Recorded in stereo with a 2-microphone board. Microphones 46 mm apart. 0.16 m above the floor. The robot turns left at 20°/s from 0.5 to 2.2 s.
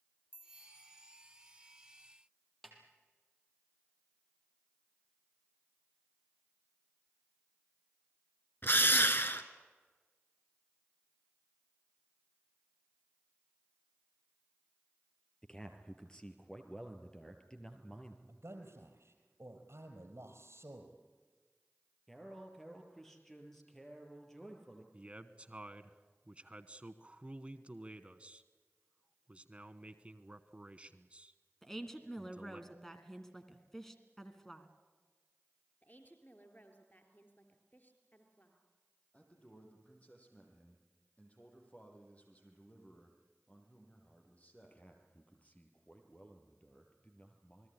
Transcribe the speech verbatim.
The cat, who could see quite well in the dark, did not mind. A gun flash, or I'm a lost soul. Carol, carol, Christians, carol joyfully. The ebb tide, which had so cruelly delayed us, was now making reparations. The ancient miller rose at that hint like a fish at a fly. The ancient miller rose at that hint like a fish at a fly. At the door, the princess met him, and told her father this was her deliverer, on whom her heart was set. The cat, who could see quite well in the dark, did not mind.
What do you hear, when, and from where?
0.3 s a chime: 55° left (ahead or behind), 2.5 m; by 1.2 s 65° left (ahead or behind), 2.5 m
2.6 s a snare drum: centre (ahead or behind), 4 m
8.6 s a drill: 55° left (ahead or behind), 1.6 m
15.4 s a man speaking: 15° left (ahead or behind), 3 m
18.3 s a man speaking: 75° right (ahead or behind), 3.5 m
22.1 s a man speaking: 5° left (ahead or behind), 4.5 m
24.9 s a man speaking: 25° right (ahead or behind), 1.2 m
31.6 s a woman speaking: 10° left (ahead or behind), 2.0 m
35.8 s a woman speaking: 45° left (ahead or behind), 3.5 m
39.1 s a man speaking: 30° left (ahead or behind), 6.5 m
44.6 s a man speaking: 30° left (ahead or behind), 4 m